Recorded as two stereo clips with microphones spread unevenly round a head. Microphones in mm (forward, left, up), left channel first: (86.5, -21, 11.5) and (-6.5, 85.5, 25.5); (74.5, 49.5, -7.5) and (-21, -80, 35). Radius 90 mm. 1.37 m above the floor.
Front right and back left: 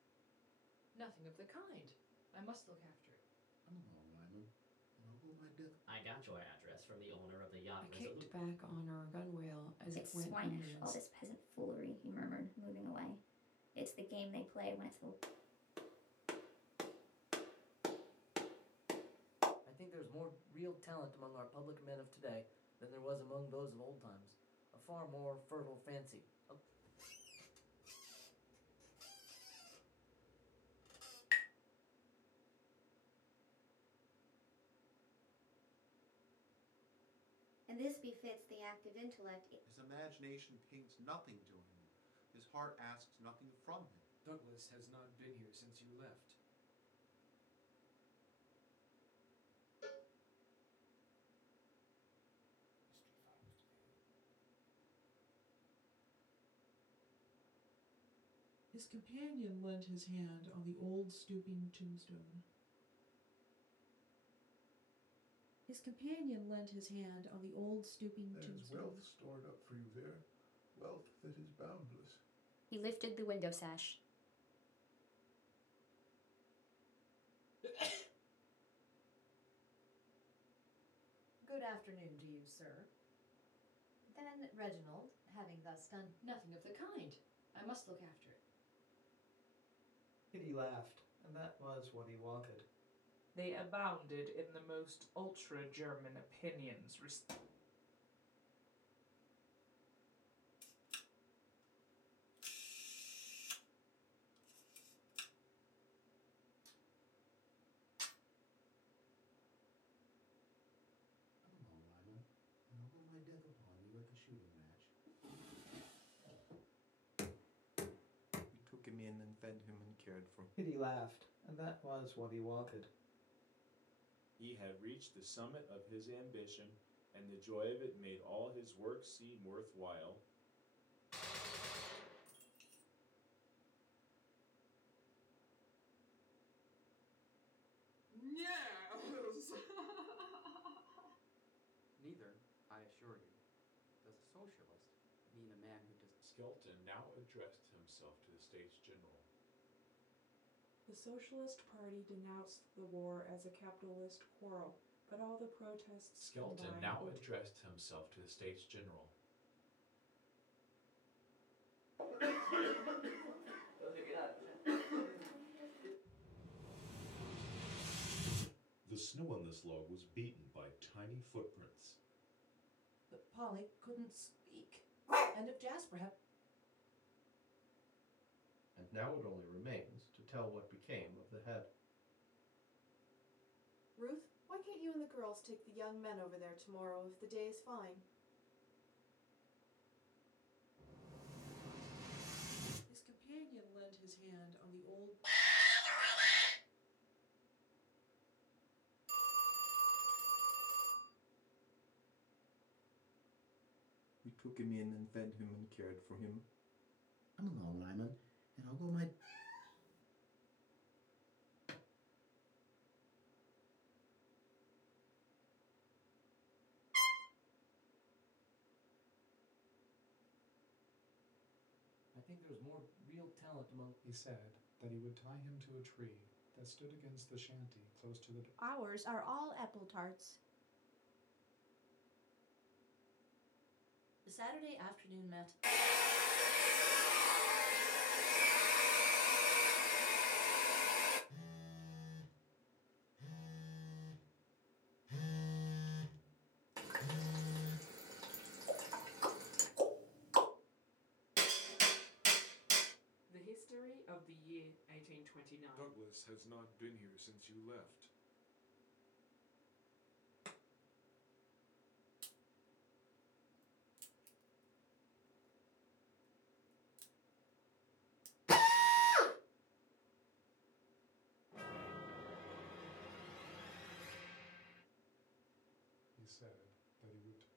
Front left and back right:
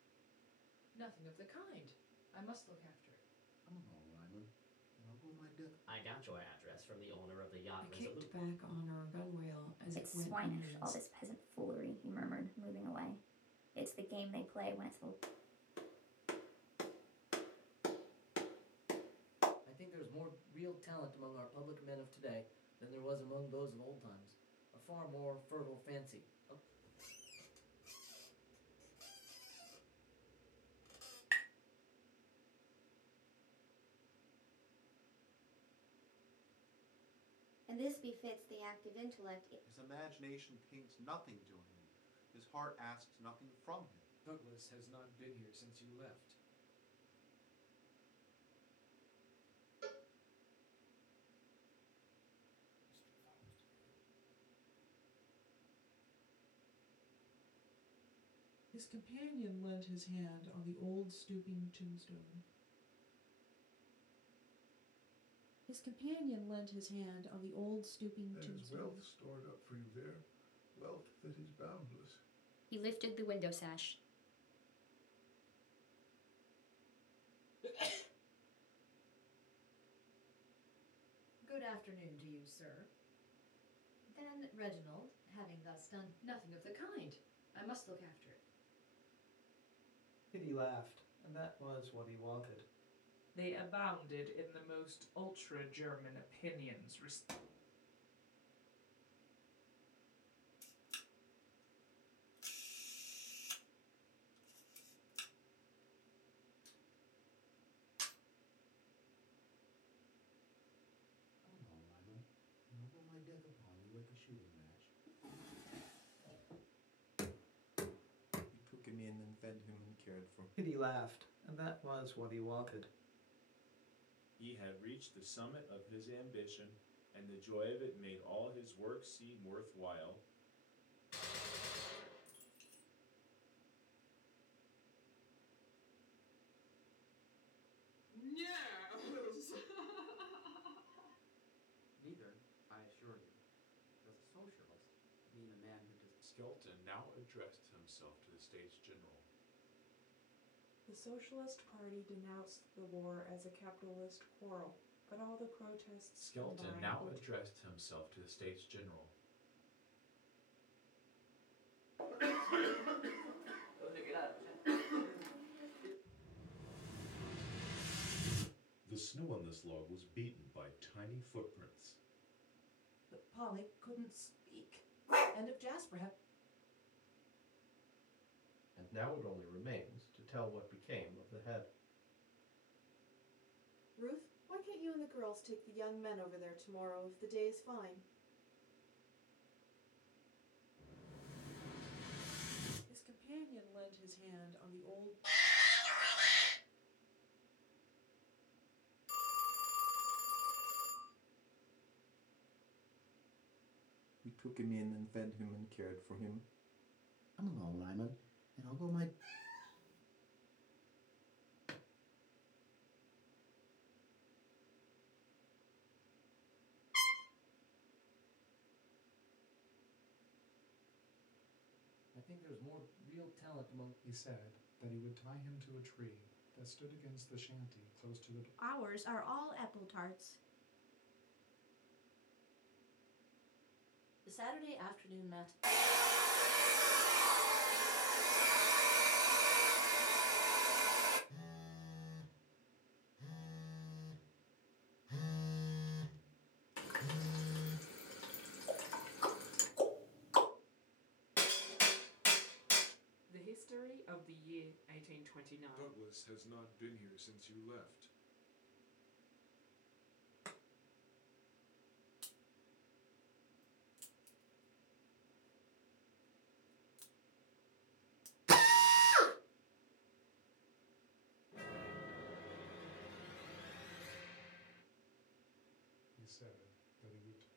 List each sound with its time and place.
0.9 s a woman speaking: 35° left, 1.2 m; by 3.2 s 100° left, 1.7 m
3.7 s a man speaking: 145° left, 0.8 m
5.9 s a man speaking: 135° left, 1.0 m
7.8 s a woman speaking: 35° left, 1.2 m
9.9 s a woman speaking: 45° right, 0.9 m
15.2 s a clap: 45° left, 1.1 m
19.7 s a man speaking: 25° left, 1.0 m
26.6 s a squeak: 30° right, 1.1 m
31.3 s tapping: 45° right, 0.9 m
37.7 s a woman speaking: 165° left, 1.0 m
39.7 s a man speaking: 140° left, 0.7 m
44.2 s a man speaking: 135° left, 0.7 m
49.8 s a cowbell: 100° right, 0.6 m
52.9 s whispering: 105° left, 1.7 m
58.7 s a woman speaking: 95° left, 1.6 m
65.7 s a woman speaking: 175° left, 0.5 m
68.3 s a man speaking: 65° left, 1.3 m
72.7 s a woman speaking: 25° left, 0.6 m
77.6 s a sneeze: 5° right, 0.7 m
81.4 s a woman speaking: 60° left, 1.4 m
86.2 s a woman speaking: 90° left, 1.5 m
90.3 s a man speaking: 110° left, 1.4 m
93.3 s a woman speaking: 55° left, 0.9 m
97.3 s a thud: 80° right, 0.6 m
100.6 s a camera shutter: 25° right, 0.8 m
106.7 s a squeak: 80° left, 1.7 m
108.0 s a camera shutter: 160° right, 1.1 m
111.4 s a man speaking: 105° left, 1.3 m
115.1 s a drawer: 135° left, 0.8 m
117.2 s knocking: 20° right, 0.6 m
118.5 s a man speaking: 45° left, 0.8 m
120.6 s a man speaking: 120° right, 0.7 m
124.4 s a man speaking: 70° left, 1.1 m
131.1 s a gunshot: 40° left, 1.8 m
138.1 s laughter: 55° left, 1.1 m
142.0 s a man speaking: 45° left, 1.1 m
146.2 s a man speaking: 170° right, 0.9 m
150.9 s a woman speaking: 135° left, 1.1 m
156.2 s a man speaking: 110° left, 1.3 m
162.0 s a cough: 175° right, 0.6 m
166.1 s an explosion: 115° left, 1.9 m
168.8 s a man speaking: 90° left, 1.5 m
173.1 s a woman speaking: 105° left, 1.6 m
175.1 s a dog barking: 60° left, 1.5 m
178.8 s a man speaking: 100° left, 1.7 m
184.0 s a woman speaking: 30° left, 1.1 m
190.8 s an explosion: 85° left, 0.8 m
192.9 s a woman speaking: 55° right, 0.9 m
195.2 s a shout: 30° left, 1.0 m
199.1 s a phone ringing: 90° left, 1.4 m
204.2 s a man speaking: 75° right, 0.5 m
207.4 s a man speaking: 165° left, 0.5 m
209.2 s a cat meowing: 135° right, 0.8 m
211.7 s a drawer: 60° right, 0.8 m
216.9 s a trumpet: 105° left, 1.4 m
222.1 s a man speaking: 100° left, 1.7 m
224.0 s a man speaking: 90° left, 1.1 m
228.6 s a woman speaking: 65° left, 0.6 m
234.3 s a woman speaking: 140° left, 0.9 m
235.6 s a hair dryer: 50° right, 0.7 m
241.3 s a phone buzzing: 10° right, 0.8 m
246.8 s a running tap: 70° left, 0.8 m
248.7 s ticking: 105° left, 1.7 m
251.4 s hammering: 145° left, 0.5 m
253.3 s a woman speaking: 95° right, 0.6 m
255.8 s a man speaking: 30° left, 0.9 m
260.4 s chopping: 175° left, 0.5 m
262.2 s a crack: 155° left, 0.6 m
268.5 s a drill: 135° right, 0.6 m
271.5 s a chime: 40° left, 1.7 m
276.2 s a man speaking: 95° left, 1.4 m